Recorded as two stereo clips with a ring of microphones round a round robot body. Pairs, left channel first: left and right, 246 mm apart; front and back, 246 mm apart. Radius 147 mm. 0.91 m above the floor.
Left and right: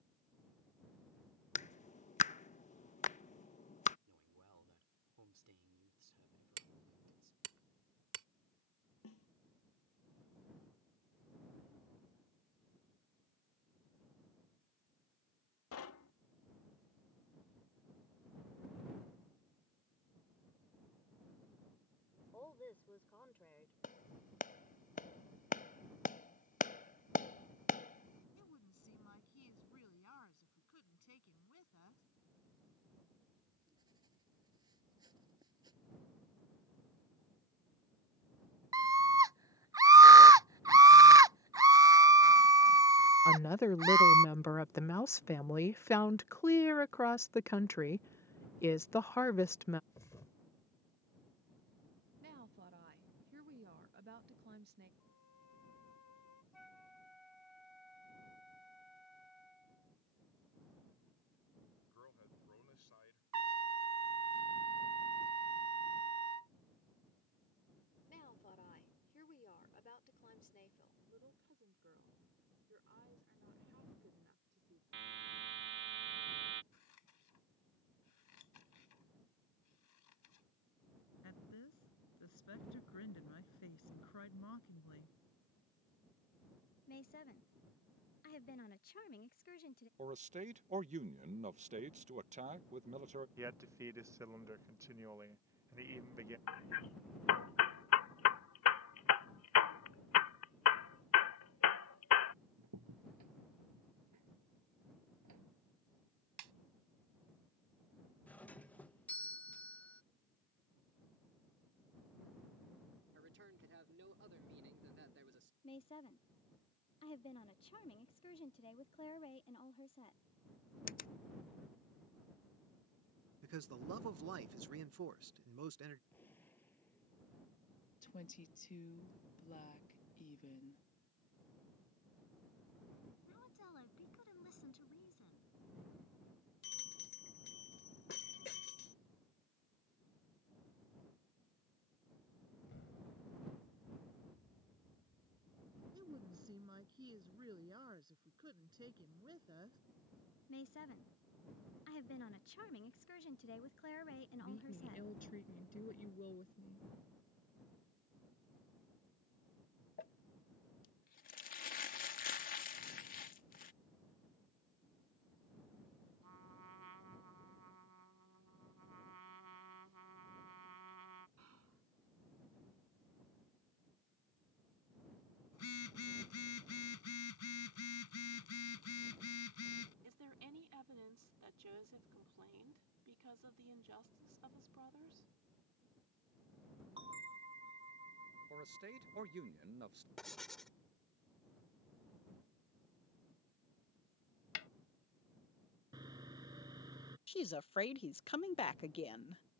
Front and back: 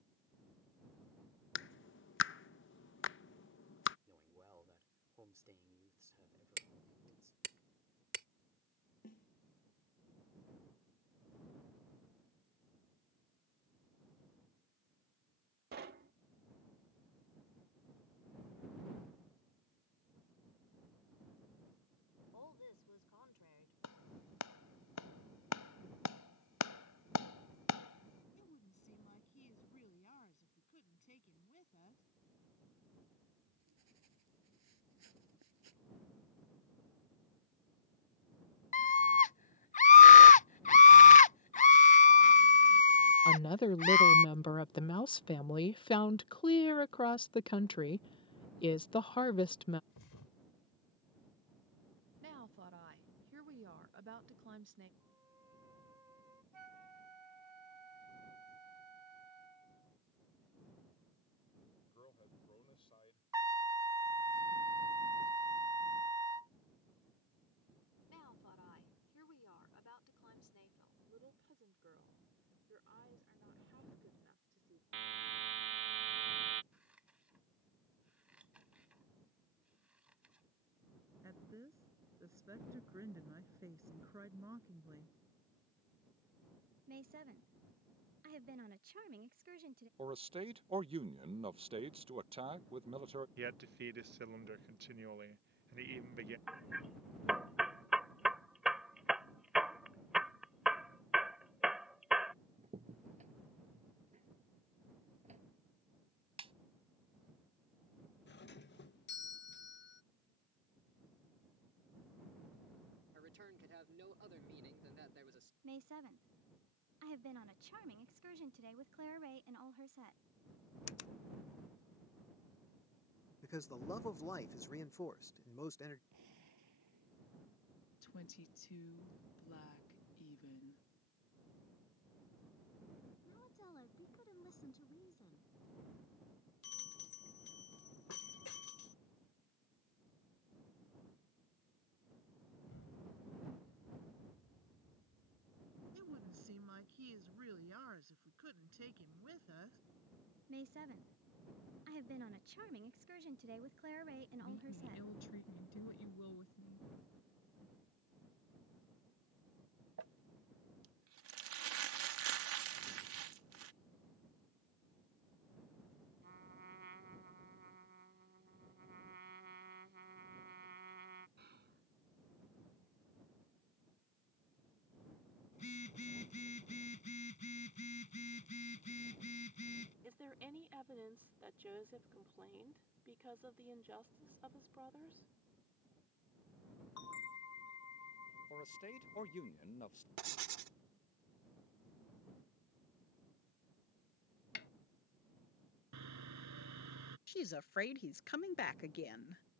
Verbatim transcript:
knowing well that homestaying youths have ever needs. All this was contrary. It wouldn't seem like he is really ours if we couldn't take him with us. Another little member of the mouse family found clear across the country is the harvest mouse. Now, thought I, here we are, about to climb Snake. The girl had thrown aside. Now, thought I, here we are, about to climb Snæfell. Little peasant girl, your eyes are not half good enough to see. At this, the spectre grinned in my face and cried mockingly. May seventh. I have been on a charming excursion today. For a state or union of states to attack with military... He had to feed his cylinder continually, and he even began... Return could have no other meaning than that there was a... May seventh. I have been on a charming excursion today with Clara Ray and all her set. Because the love of life is reinforced in most energy... twenty-two black even. Now, Adela, be good and listen to reason. Seem like he is really ours if we couldn't take him with us. May seventh. I have been on a charming excursion today with Clara Ray and all her set. Ill treat me, do what you will with me. Is there any evidence that Joseph complained because of the injustice of his brothers? For a state or union of... She's afraid he's coming back again.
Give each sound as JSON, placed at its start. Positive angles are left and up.
{"t": 1.6, "sound": "a clap", "azimuth_deg": 30}
{"t": 4.1, "sound": "a man speaking", "azimuth_deg": -100}
{"t": 6.6, "sound": "hammering", "azimuth_deg": -130}
{"t": 9.0, "sound": "a snare drum", "azimuth_deg": 60}
{"t": 15.7, "sound": "knocking", "azimuth_deg": 125}
{"t": 22.3, "sound": "a woman speaking", "azimuth_deg": 5}
{"t": 23.8, "sound": "a clap", "azimuth_deg": 30}
{"t": 28.4, "sound": "a woman speaking", "azimuth_deg": 65}
{"t": 33.4, "sound": "writing", "azimuth_deg": -165}
{"t": 38.7, "sound": "a scream", "azimuth_deg": -25}
{"t": 43.2, "sound": "a woman speaking", "azimuth_deg": 30}
{"t": 49.9, "sound": "a thud", "azimuth_deg": 10}
{"t": 52.2, "sound": "a woman speaking", "azimuth_deg": -140}
{"t": 55.0, "sound": "a violin", "azimuth_deg": 100}
{"t": 56.5, "sound": "a flute", "azimuth_deg": 180}
{"t": 61.9, "sound": "a man speaking", "azimuth_deg": 70}
{"t": 63.3, "sound": "a trumpet", "azimuth_deg": -105}
{"t": 68.1, "sound": "a woman speaking", "azimuth_deg": 35}
{"t": 71.1, "sound": "a woman speaking", "azimuth_deg": -140}
{"t": 74.9, "sound": "a buzzer", "azimuth_deg": -140}
{"t": 76.7, "sound": "scissors", "azimuth_deg": 95}
{"t": 81.2, "sound": "a woman speaking", "azimuth_deg": 100}
{"t": 86.9, "sound": "a woman speaking", "azimuth_deg": 135}
{"t": 90.0, "sound": "a man speaking", "azimuth_deg": -130}
{"t": 93.4, "sound": "a man speaking", "azimuth_deg": -165}
{"t": 96.5, "sound": "hammering", "azimuth_deg": 90}
{"t": 102.6, "sound": "a crack", "azimuth_deg": -115}
{"t": 106.4, "sound": "a snare drum", "azimuth_deg": -110}
{"t": 108.3, "sound": "a doorbell", "azimuth_deg": 10}
{"t": 113.1, "sound": "a man speaking", "azimuth_deg": -135}
{"t": 115.6, "sound": "a woman speaking", "azimuth_deg": 160}
{"t": 120.9, "sound": "a finger snap", "azimuth_deg": 35}
{"t": 123.4, "sound": "a man speaking", "azimuth_deg": -80}
{"t": 126.1, "sound": "a gunshot", "azimuth_deg": 175}
{"t": 128.0, "sound": "a woman speaking", "azimuth_deg": 30}
{"t": 133.2, "sound": "a woman speaking", "azimuth_deg": 80}
{"t": 136.6, "sound": "a bell", "azimuth_deg": 40}
{"t": 142.7, "sound": "an explosion", "azimuth_deg": 50}
{"t": 145.9, "sound": "a woman speaking", "azimuth_deg": -165}
{"t": 150.5, "sound": "a woman speaking", "azimuth_deg": 130}
{"t": 154.4, "sound": "a woman speaking", "azimuth_deg": 30}
{"t": 160.0, "sound": "crumpling", "azimuth_deg": 150}
{"t": 166.2, "sound": "a trumpet", "azimuth_deg": -130}
{"t": 171.4, "sound": "whispering", "azimuth_deg": -130}
{"t": 175.5, "sound": "a phone buzzing", "azimuth_deg": 65}
{"t": 180.0, "sound": "a woman speaking", "azimuth_deg": -95}
{"t": 187.0, "sound": "a bell", "azimuth_deg": -20}
{"t": 188.5, "sound": "a man speaking", "azimuth_deg": -55}
{"t": 190.2, "sound": "writing", "azimuth_deg": 180}
{"t": 194.6, "sound": "a snare drum", "azimuth_deg": 55}
{"t": 195.9, "sound": "sawing", "azimuth_deg": -165}
{"t": 197.3, "sound": "a woman speaking", "azimuth_deg": 30}